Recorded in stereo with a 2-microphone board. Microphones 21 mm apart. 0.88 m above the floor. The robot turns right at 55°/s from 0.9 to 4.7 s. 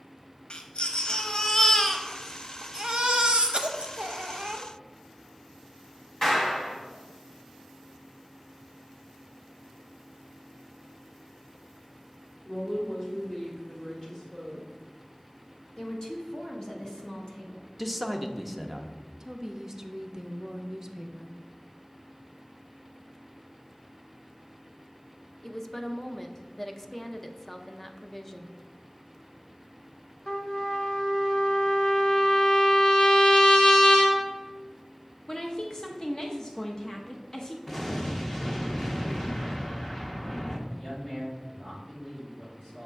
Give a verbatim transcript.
Roller was relieved when the roaches spoke. There were two forms at this small table. Decidedly, said I. Toby used to read the Aurora newspaper. It was but a moment that expanded itself in that provision. When I think something nice is going to happen, I see... Young man.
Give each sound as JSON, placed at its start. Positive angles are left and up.
{"t": 0.5, "sound": "a baby crying", "azimuth_deg": 115, "distance_m": 0.7}
{"t": 6.2, "sound": "a clap", "side_deg": 50, "distance_m": 2.5}
{"t": 12.4, "sound": "a woman speaking", "side_deg": 35, "distance_m": 1.9}
{"t": 15.8, "sound": "a woman speaking", "side_deg": 40, "distance_m": 1.1}
{"t": 17.8, "sound": "a man speaking", "side_deg": 5, "distance_m": 0.6}
{"t": 19.2, "sound": "a woman speaking", "side_deg": -25, "distance_m": 0.6}
{"t": 25.4, "sound": "a woman speaking", "side_deg": 20, "distance_m": 0.5}
{"t": 30.3, "sound": "a trumpet", "side_deg": 45, "distance_m": 0.8}
{"t": 35.3, "sound": "a woman speaking", "side_deg": 35, "distance_m": 0.6}
{"t": 37.7, "sound": "an explosion", "side_deg": 25, "distance_m": 0.8}
{"t": 40.7, "sound": "a man speaking", "side_deg": 60, "distance_m": 2.5}